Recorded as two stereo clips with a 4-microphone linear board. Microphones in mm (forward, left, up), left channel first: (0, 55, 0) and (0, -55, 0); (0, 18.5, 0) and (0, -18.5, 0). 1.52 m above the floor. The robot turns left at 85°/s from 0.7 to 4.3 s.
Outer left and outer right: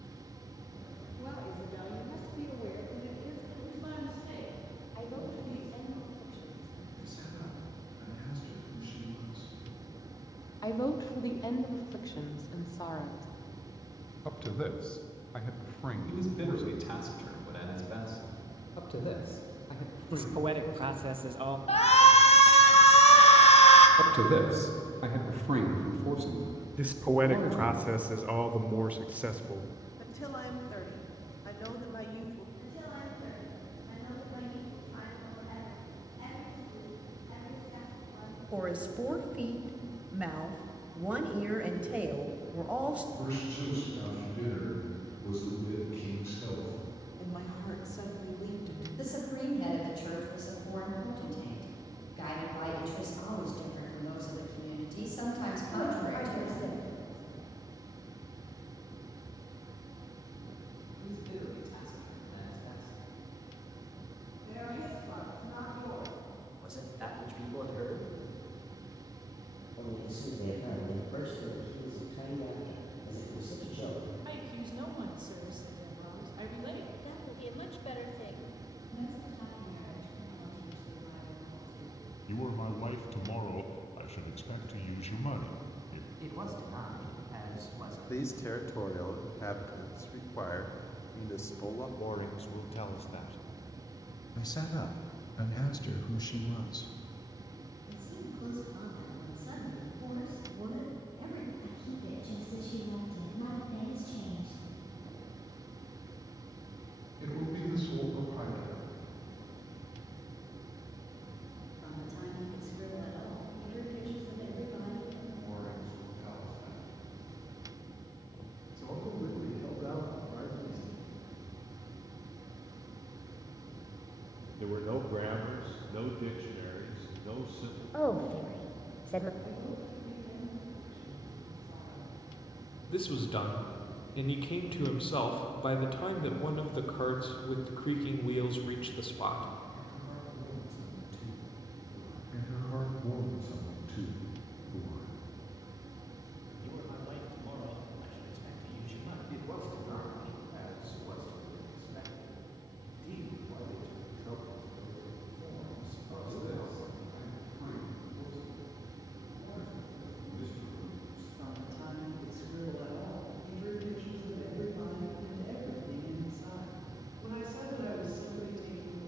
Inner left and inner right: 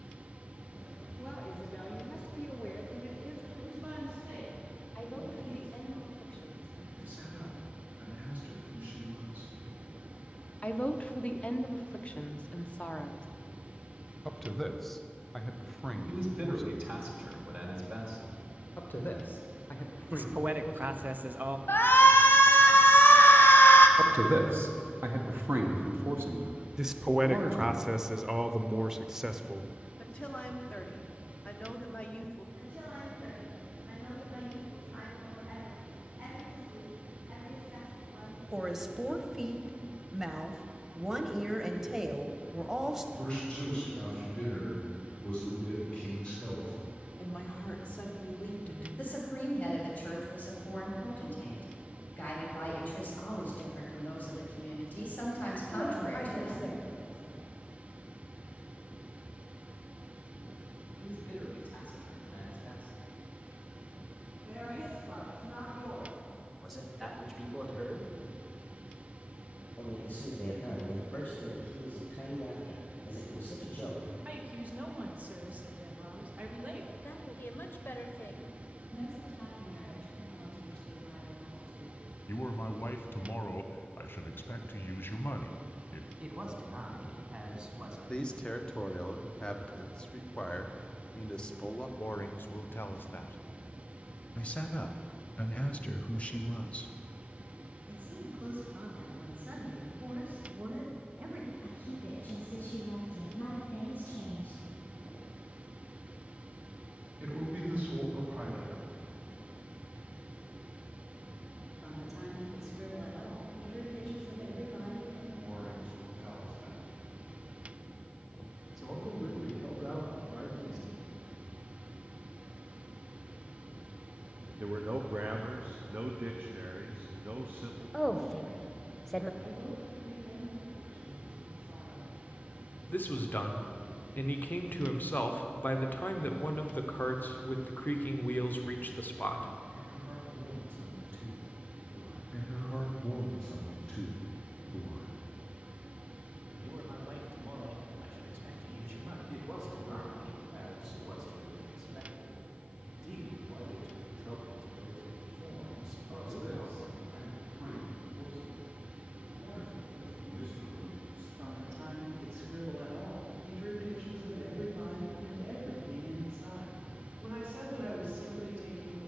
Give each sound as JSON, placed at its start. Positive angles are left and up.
{"t": 1.2, "sound": "a woman speaking", "azimuth_deg": -160, "distance_m": 1.8}
{"t": 3.5, "sound": "a woman speaking", "azimuth_deg": -15, "distance_m": 1.9}
{"t": 5.0, "sound": "a woman speaking", "side_deg": 30, "distance_m": 1.6}
{"t": 7.0, "sound": "a man speaking", "side_deg": -45, "distance_m": 3.5}
{"t": 10.6, "sound": "a woman speaking", "side_deg": 35, "distance_m": 0.6}
{"t": 14.2, "sound": "a man speaking", "side_deg": 10, "distance_m": 0.7}
{"t": 16.1, "sound": "a man speaking", "side_deg": -60, "distance_m": 1.5}
{"t": 18.8, "sound": "a man speaking", "side_deg": 60, "distance_m": 0.8}
{"t": 20.1, "sound": "a man speaking", "side_deg": -55, "distance_m": 0.5}
{"t": 21.7, "sound": "a shout", "side_deg": 75, "distance_m": 1.0}
{"t": 24.0, "sound": "a man speaking", "side_deg": -85, "distance_m": 1.0}
{"t": 26.8, "sound": "a man speaking", "side_deg": -15, "distance_m": 0.6}
{"t": 30.0, "sound": "a woman speaking", "side_deg": 30, "distance_m": 1.0}
{"t": 32.5, "sound": "a woman speaking", "side_deg": -50, "distance_m": 3.0}
{"t": 38.5, "sound": "a woman speaking", "side_deg": -10, "distance_m": 0.9}
{"t": 43.1, "sound": "a man speaking", "side_deg": 25, "distance_m": 2.5}
{"t": 47.2, "sound": "a woman speaking", "side_deg": 35, "distance_m": 1.5}
{"t": 49.0, "sound": "a woman speaking", "side_deg": 40, "distance_m": 3.5}
{"t": 55.7, "sound": "a woman speaking", "side_deg": 30, "distance_m": 3.0}
{"t": 61.0, "sound": "a man speaking", "side_deg": 45, "distance_m": 3.5}
{"t": 64.5, "sound": "a woman speaking", "side_deg": -55, "distance_m": 3.0}
{"t": 66.6, "sound": "a man speaking", "side_deg": -5, "distance_m": 1.8}
{"t": 69.8, "sound": "a man speaking", "side_deg": 50, "distance_m": 1.6}
{"t": 74.2, "sound": "a woman speaking", "side_deg": -45, "distance_m": 1.3}
{"t": 77.0, "sound": "a woman speaking", "side_deg": 70, "distance_m": 0.8}
{"t": 78.9, "sound": "a woman speaking", "side_deg": 20, "distance_m": 4.0}
{"t": 82.3, "sound": "a man speaking", "side_deg": 75, "distance_m": 0.7}
{"t": 86.2, "sound": "a man speaking", "side_deg": -30, "distance_m": 1.5}
{"t": 88.1, "sound": "a man speaking", "side_deg": 25, "distance_m": 0.7}
{"t": 92.0, "sound": "a man speaking", "side_deg": 70, "distance_m": 0.6}
{"t": 94.3, "sound": "a man speaking", "side_deg": 35, "distance_m": 0.5}
{"t": 97.9, "sound": "a woman speaking", "side_deg": -50, "distance_m": 1.5}
{"t": 101.6, "sound": "a woman speaking", "side_deg": 60, "distance_m": 2.0}
{"t": 107.2, "sound": "a man speaking", "side_deg": -45, "distance_m": 2.5}
{"t": 111.8, "sound": "a woman speaking", "side_deg": -5, "distance_m": 3.5}
{"t": 115.4, "sound": "a man speaking", "side_deg": -25, "distance_m": 3.5}
{"t": 118.8, "sound": "a man speaking", "side_deg": -10, "distance_m": 3.0}
{"t": 124.6, "sound": "a man speaking", "side_deg": -70, "distance_m": 0.7}
{"t": 127.9, "sound": "a woman speaking", "side_deg": 10, "distance_m": 0.6}
{"t": 129.4, "sound": "a woman speaking", "side_deg": -55, "distance_m": 2.5}
{"t": 132.9, "sound": "a man speaking", "side_deg": 55, "distance_m": 0.8}
{"t": 139.7, "sound": "a man speaking", "side_deg": -65, "distance_m": 3.0}
{"t": 142.3, "sound": "a man speaking", "side_deg": 15, "distance_m": 1.0}
{"t": 146.6, "sound": "a man speaking", "side_deg": -85, "distance_m": 1.9}
{"t": 149.3, "sound": "a man speaking", "side_deg": -15, "distance_m": 2.5}
{"t": 156.1, "sound": "a man speaking", "side_deg": -55, "distance_m": 3.5}
{"t": 161.4, "sound": "a woman speaking", "side_deg": -65, "distance_m": 2.5}
{"t": 167.2, "sound": "a woman speaking", "side_deg": -50, "distance_m": 4.0}